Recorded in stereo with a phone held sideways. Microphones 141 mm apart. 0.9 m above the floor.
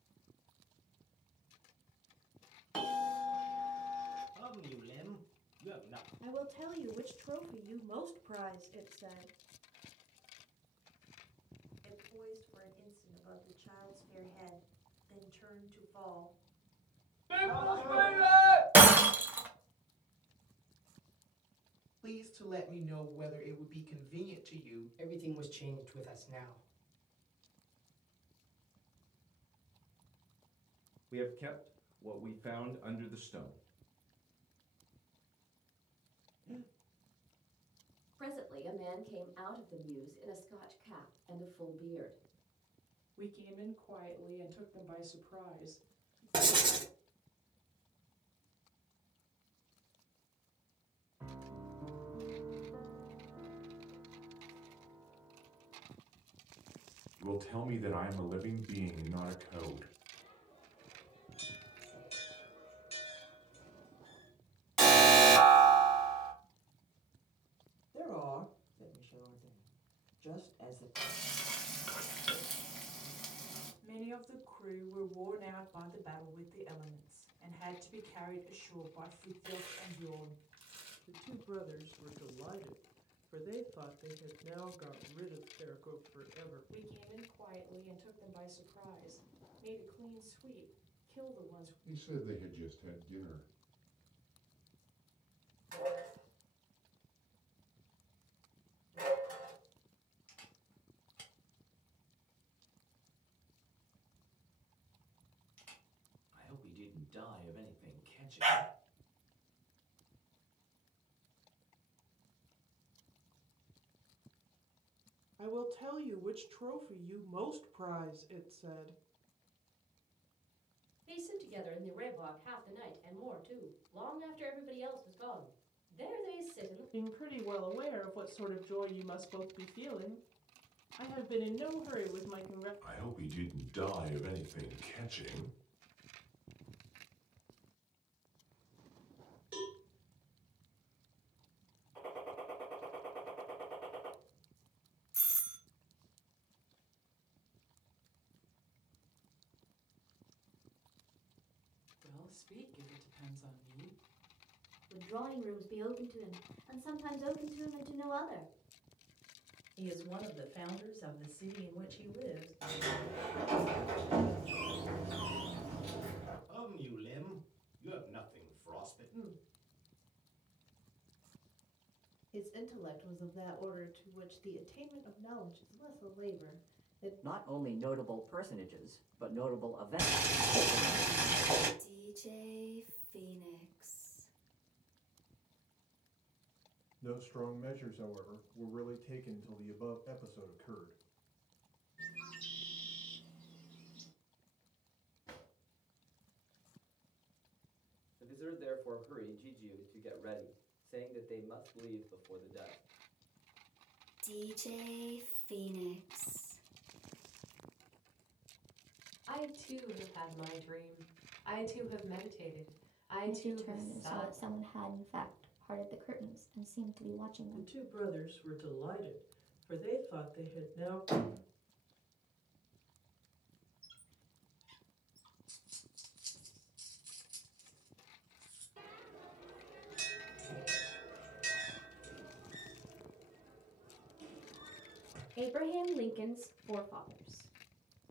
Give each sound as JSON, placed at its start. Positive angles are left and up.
{"t": 2.7, "sound": "a bell", "side_deg": 5, "distance_m": 1.3}
{"t": 4.3, "sound": "a man speaking", "side_deg": -25, "distance_m": 0.6}
{"t": 6.2, "sound": "a woman speaking", "side_deg": -60, "distance_m": 0.6}
{"t": 11.8, "sound": "a woman speaking", "side_deg": 5, "distance_m": 2.0}
{"t": 17.3, "sound": "a shout", "side_deg": -35, "distance_m": 1.4}
{"t": 18.7, "sound": "breaking glass", "side_deg": -15, "distance_m": 0.5}
{"t": 22.0, "sound": "a woman speaking", "side_deg": 5, "distance_m": 1.9}
{"t": 25.0, "sound": "a man speaking", "side_deg": 0, "distance_m": 2.0}
{"t": 31.1, "sound": "a man speaking", "side_deg": -15, "distance_m": 0.5}
{"t": 36.5, "sound": "breathing", "side_deg": -60, "distance_m": 0.9}
{"t": 38.2, "sound": "a woman speaking", "side_deg": 0, "distance_m": 1.3}
{"t": 43.2, "sound": "a woman speaking", "side_deg": -30, "distance_m": 1.7}
{"t": 46.3, "sound": "writing", "side_deg": -35, "distance_m": 0.7}
{"t": 51.2, "sound": "a piano", "side_deg": -15, "distance_m": 0.7}
{"t": 57.2, "sound": "a man speaking", "side_deg": -40, "distance_m": 0.8}
{"t": 60.1, "sound": "a bell", "side_deg": 45, "distance_m": 0.9}
{"t": 64.8, "sound": "an alarm", "side_deg": 5, "distance_m": 1.8}
{"t": 67.9, "sound": "a woman speaking", "side_deg": 40, "distance_m": 1.1}
{"t": 71.0, "sound": "frying", "side_deg": 0, "distance_m": 0.9}
{"t": 73.8, "sound": "a woman speaking", "side_deg": -20, "distance_m": 1.8}
{"t": 79.4, "sound": "crushing", "side_deg": -40, "distance_m": 1.0}
{"t": 81.1, "sound": "a woman speaking", "side_deg": -20, "distance_m": 0.6}
{"t": 86.7, "sound": "a woman speaking", "side_deg": -55, "distance_m": 1.4}
{"t": 91.8, "sound": "a man speaking", "side_deg": -40, "distance_m": 1.2}
{"t": 95.7, "sound": "dishes clattering", "side_deg": -70, "distance_m": 1.4}
{"t": 100.3, "sound": "a camera shutter", "side_deg": 10, "distance_m": 1.4}
{"t": 106.3, "sound": "a man speaking", "side_deg": -60, "distance_m": 1.5}
{"t": 108.4, "sound": "a dog barking", "side_deg": -55, "distance_m": 0.8}
{"t": 115.4, "sound": "a woman speaking", "side_deg": -45, "distance_m": 0.6}
{"t": 121.1, "sound": "a woman speaking", "side_deg": -55, "distance_m": 1.5}
{"t": 126.9, "sound": "a woman speaking", "side_deg": 35, "distance_m": 0.6}
{"t": 132.8, "sound": "a man speaking", "side_deg": 0, "distance_m": 1.7}
{"t": 139.5, "sound": "a cowbell", "side_deg": -10, "distance_m": 1.8}
{"t": 141.9, "sound": "a gunshot", "side_deg": 5, "distance_m": 1.7}
{"t": 145.1, "sound": "a doorbell", "side_deg": 20, "distance_m": 0.7}
{"t": 152.0, "sound": "a woman speaking", "side_deg": 5, "distance_m": 1.3}
{"t": 154.9, "sound": "a woman speaking", "side_deg": -5, "distance_m": 1.7}
{"t": 159.8, "sound": "a woman speaking", "side_deg": 15, "distance_m": 1.5}
{"t": 162.6, "sound": "a sliding door", "side_deg": -45, "distance_m": 1.1}
{"t": 166.5, "sound": "a man speaking", "side_deg": -60, "distance_m": 1.2}
{"t": 172.3, "sound": "a woman speaking", "side_deg": 60, "distance_m": 0.9}
{"t": 177.2, "sound": "a man speaking", "side_deg": -20, "distance_m": 1.4}
{"t": 180.0, "sound": "boiling", "side_deg": -15, "distance_m": 2.0}
{"t": 181.8, "sound": "a woman speaking", "side_deg": -20, "distance_m": 1.5}
{"t": 187.0, "sound": "a man speaking", "side_deg": 15, "distance_m": 0.6}
{"t": 192.0, "sound": "a bird", "side_deg": 10, "distance_m": 0.8}
{"t": 195.3, "sound": "a drawer", "side_deg": 25, "distance_m": 1.3}
{"t": 198.2, "sound": "a man speaking", "side_deg": 10, "distance_m": 1.0}
{"t": 204.2, "sound": "a woman speaking", "side_deg": -50, "distance_m": 1.0}
{"t": 209.3, "sound": "a woman speaking", "side_deg": 45, "distance_m": 1.2}
{"t": 213.3, "sound": "a woman speaking", "side_deg": -50, "distance_m": 0.6}
{"t": 217.5, "sound": "a woman speaking", "side_deg": 15, "distance_m": 1.5}
{"t": 221.1, "sound": "a door slam", "side_deg": -30, "distance_m": 1.3}
{"t": 223.8, "sound": "a squeak", "side_deg": -50, "distance_m": 1.0}
{"t": 225.5, "sound": "a dropped coin", "side_deg": -30, "distance_m": 0.8}
{"t": 228.8, "sound": "a bell", "side_deg": -70, "distance_m": 0.9}
{"t": 235.4, "sound": "a woman speaking", "side_deg": -10, "distance_m": 0.7}